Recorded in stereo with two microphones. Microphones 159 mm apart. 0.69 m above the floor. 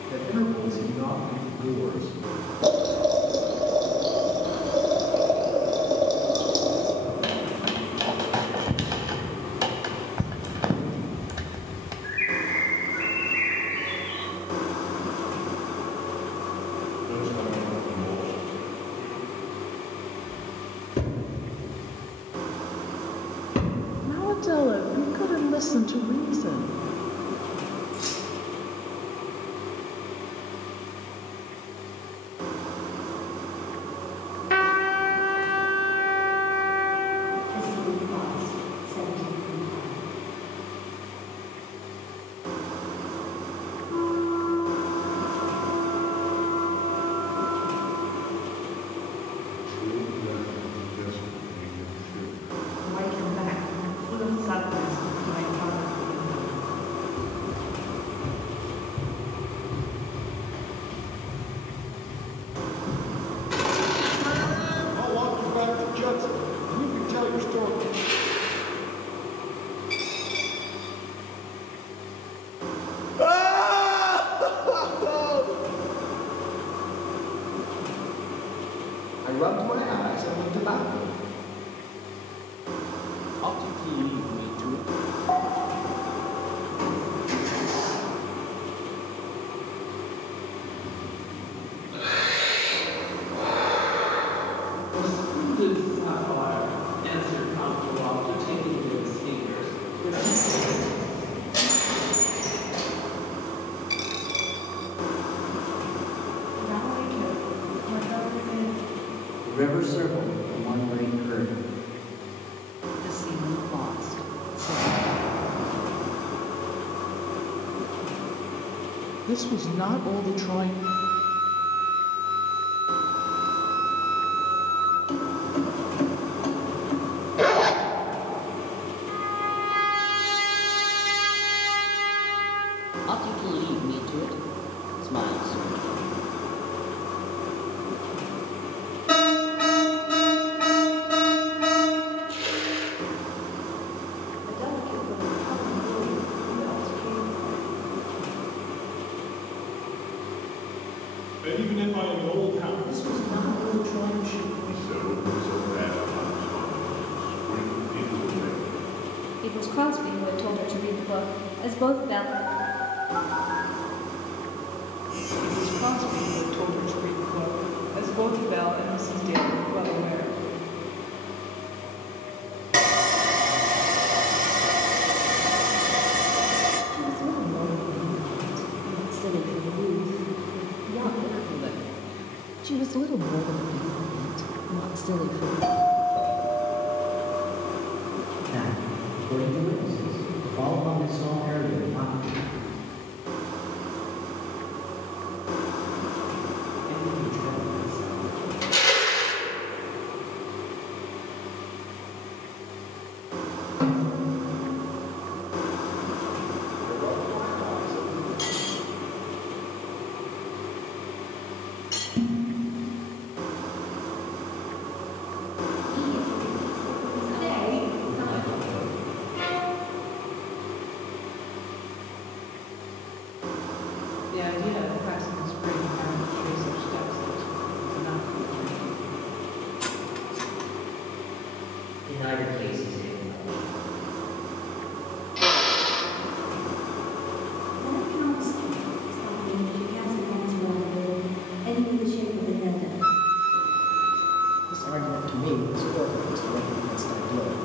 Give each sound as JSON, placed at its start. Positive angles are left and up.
{"t": 0.1, "sound": "a man speaking", "side_deg": -20, "distance_m": 3.5}
{"t": 2.6, "sound": "boiling", "side_deg": -25, "distance_m": 0.8}
{"t": 7.0, "sound": "a squeak", "side_deg": -25, "distance_m": 0.7}
{"t": 12.0, "sound": "a bird", "side_deg": 20, "distance_m": 1.7}
{"t": 17.1, "sound": "hammering", "side_deg": 55, "distance_m": 3.0}
{"t": 24.1, "sound": "a woman speaking", "side_deg": 25, "distance_m": 0.6}
{"t": 27.9, "sound": "keys jangling", "side_deg": 25, "distance_m": 2.0}
{"t": 34.5, "sound": "a trumpet", "side_deg": 65, "distance_m": 0.9}
{"t": 37.5, "sound": "a woman speaking", "side_deg": 10, "distance_m": 3.0}
{"t": 43.9, "sound": "a flute", "side_deg": 20, "distance_m": 1.3}
{"t": 49.5, "sound": "a man speaking", "side_deg": 60, "distance_m": 1.5}
{"t": 52.8, "sound": "a man speaking", "side_deg": -10, "distance_m": 3.0}
{"t": 57.2, "sound": "running footsteps", "side_deg": 55, "distance_m": 2.0}
{"t": 63.5, "sound": "laughter", "side_deg": 0, "distance_m": 2.0}
{"t": 64.9, "sound": "a man speaking", "side_deg": -45, "distance_m": 0.9}
{"t": 67.8, "sound": "crushing", "side_deg": 55, "distance_m": 1.8}
{"t": 69.9, "sound": "a dropped coin", "side_deg": 5, "distance_m": 3.0}
{"t": 73.2, "sound": "crying", "side_deg": 20, "distance_m": 0.6}
{"t": 79.2, "sound": "a man speaking", "side_deg": 35, "distance_m": 1.4}
{"t": 83.4, "sound": "a man speaking", "side_deg": -25, "distance_m": 0.6}
{"t": 85.3, "sound": "a bell", "side_deg": 25, "distance_m": 0.8}
{"t": 86.7, "sound": "crushing", "side_deg": -65, "distance_m": 2.5}
{"t": 90.6, "sound": "breathing", "side_deg": -40, "distance_m": 2.0}
{"t": 94.9, "sound": "a woman speaking", "side_deg": 45, "distance_m": 3.0}
{"t": 100.1, "sound": "dishes clattering", "side_deg": 25, "distance_m": 2.0}
{"t": 103.9, "sound": "a dropped coin", "side_deg": -30, "distance_m": 0.7}
{"t": 106.6, "sound": "a woman speaking", "side_deg": -45, "distance_m": 1.8}
{"t": 109.5, "sound": "a man speaking", "side_deg": 20, "distance_m": 1.6}
{"t": 113.0, "sound": "a woman speaking", "side_deg": -5, "distance_m": 0.8}
{"t": 114.6, "sound": "a whoosh", "side_deg": 25, "distance_m": 3.0}
{"t": 119.3, "sound": "a woman speaking", "side_deg": 25, "distance_m": 0.6}
{"t": 120.8, "sound": "a flute", "side_deg": -65, "distance_m": 3.0}
{"t": 125.1, "sound": "keys jangling", "side_deg": 40, "distance_m": 1.0}
{"t": 127.4, "sound": "a zipper", "side_deg": 0, "distance_m": 0.8}
{"t": 129.1, "sound": "a trumpet", "side_deg": 0, "distance_m": 2.5}
{"t": 133.1, "sound": "a man speaking", "side_deg": 30, "distance_m": 0.7}
{"t": 139.1, "sound": "an alarm", "side_deg": 10, "distance_m": 2.5}
{"t": 142.2, "sound": "crushing", "side_deg": -40, "distance_m": 1.1}
{"t": 144.5, "sound": "a woman speaking", "side_deg": -25, "distance_m": 1.9}
{"t": 151.4, "sound": "a man speaking", "side_deg": 0, "distance_m": 2.5}
{"t": 152.8, "sound": "a woman speaking", "side_deg": 60, "distance_m": 3.0}
{"t": 154.7, "sound": "a man speaking", "side_deg": -20, "distance_m": 3.5}
{"t": 159.4, "sound": "a woman speaking", "side_deg": 35, "distance_m": 0.8}
{"t": 162.3, "sound": "a phone buzzing", "side_deg": 0, "distance_m": 3.0}
{"t": 165.4, "sound": "a woman speaking", "side_deg": -50, "distance_m": 1.0}
{"t": 169.3, "sound": "a pop", "side_deg": -70, "distance_m": 3.0}
{"t": 172.7, "sound": "sawing", "side_deg": -60, "distance_m": 0.7}
{"t": 176.9, "sound": "a woman speaking", "side_deg": -45, "distance_m": 1.1}
{"t": 181.2, "sound": "a man speaking", "side_deg": -15, "distance_m": 0.7}
{"t": 182.6, "sound": "a woman speaking", "side_deg": 25, "distance_m": 0.6}
{"t": 185.6, "sound": "a doorbell", "side_deg": -20, "distance_m": 3.0}
{"t": 188.5, "sound": "a man speaking", "side_deg": -10, "distance_m": 1.8}
{"t": 192.2, "sound": "a gunshot", "side_deg": -65, "distance_m": 2.0}
{"t": 196.9, "sound": "a man speaking", "side_deg": 55, "distance_m": 2.0}
{"t": 198.6, "sound": "crushing", "side_deg": 25, "distance_m": 1.0}
{"t": 203.8, "sound": "a snare drum", "side_deg": -25, "distance_m": 2.5}
{"t": 206.8, "sound": "a man speaking", "side_deg": -60, "distance_m": 2.5}
{"t": 208.4, "sound": "cutlery clinking", "side_deg": 25, "distance_m": 0.9}
{"t": 212.2, "sound": "dishes clattering", "side_deg": -50, "distance_m": 0.8}
{"t": 215.8, "sound": "a woman speaking", "side_deg": -75, "distance_m": 3.5}
{"t": 217.3, "sound": "a man speaking", "side_deg": -55, "distance_m": 2.0}
{"t": 219.3, "sound": "a violin", "side_deg": 15, "distance_m": 1.3}
{"t": 224.3, "sound": "a woman speaking", "side_deg": 30, "distance_m": 1.6}
{"t": 229.8, "sound": "cutlery clinking", "side_deg": 5, "distance_m": 0.9}
{"t": 232.1, "sound": "a man speaking", "side_deg": 40, "distance_m": 2.5}
{"t": 235.4, "sound": "a drill", "side_deg": 0, "distance_m": 0.9}
{"t": 237.8, "sound": "a woman speaking", "side_deg": 60, "distance_m": 1.5}
{"t": 243.0, "sound": "a flute", "side_deg": -10, "distance_m": 1.6}
{"t": 244.7, "sound": "a man speaking", "side_deg": 30, "distance_m": 0.8}